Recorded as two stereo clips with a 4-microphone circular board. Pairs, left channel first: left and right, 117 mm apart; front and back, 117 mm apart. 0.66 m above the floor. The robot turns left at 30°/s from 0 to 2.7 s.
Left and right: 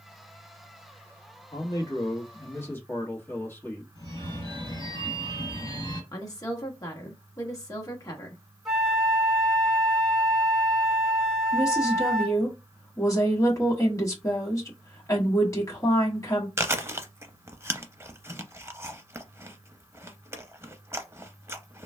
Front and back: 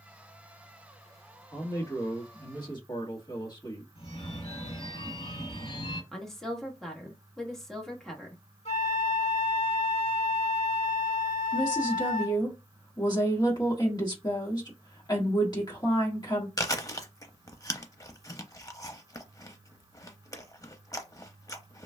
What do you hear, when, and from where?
1.5 s a man speaking: 60° left, 1.4 m; by 3.9 s 25° left, 1.4 m
4.0 s a phone ringing: 35° left, 2.5 m
6.1 s a woman speaking: 85° left, 1.2 m
8.7 s a flute: straight ahead, 1.6 m
11.5 s a woman speaking: 40° left, 1.5 m
16.6 s chewing: 40° right, 0.5 m